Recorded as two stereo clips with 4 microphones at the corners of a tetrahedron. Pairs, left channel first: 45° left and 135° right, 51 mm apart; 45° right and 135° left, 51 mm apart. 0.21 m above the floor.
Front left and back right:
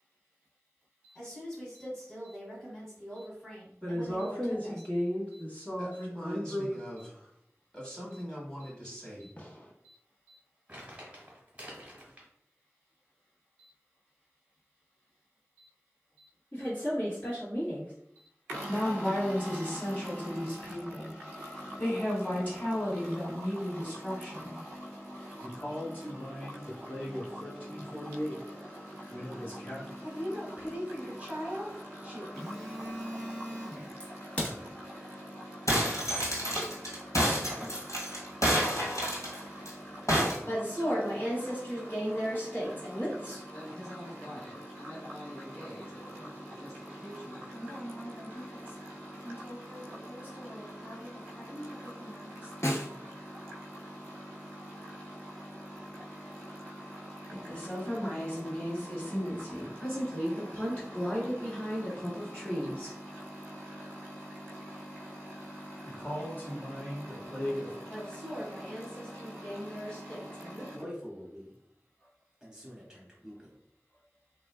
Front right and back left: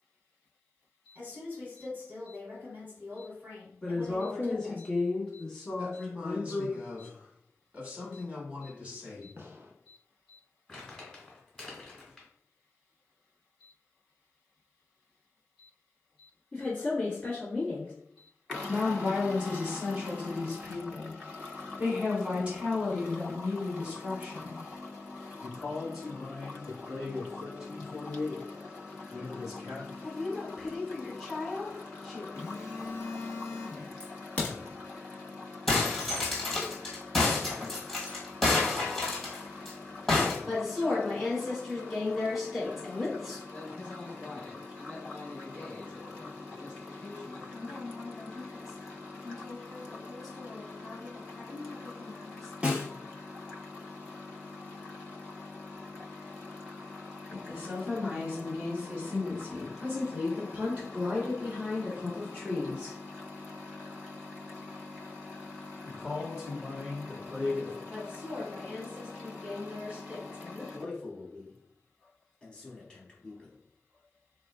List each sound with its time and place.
1.1 s a woman speaking: 120° left, 1.5 m
3.8 s a woman speaking: 15° left, 1.2 m
5.8 s a man speaking: 95° left, 1.2 m
9.4 s a gunshot: 105° left, 0.6 m
10.7 s crumpling: 115° right, 1.3 m
16.5 s a woman speaking: 25° left, 1.4 m
18.7 s a woman speaking: 80° left, 1.6 m
25.4 s a man speaking: 60° left, 1.9 m
30.0 s a woman speaking: 125° right, 1.0 m
32.4 s a phone buzzing: 45° right, 1.0 m
34.0 s a crack: 5° right, 1.0 m
35.7 s breaking glass: 40° left, 1.5 m
40.5 s a woman speaking: 50° left, 1.6 m
43.5 s a man speaking: straight ahead, 1.8 m
47.5 s a woman speaking: 50° left, 1.3 m
52.6 s a snare drum: 70° left, 0.6 m
57.3 s a woman speaking: 85° left, 1.7 m
59.8 s a woman speaking: 85° left, 1.2 m
65.8 s a man speaking: 75° left, 1.3 m
67.9 s a woman speaking: 100° left, 1.1 m
70.7 s a man speaking: 80° right, 1.0 m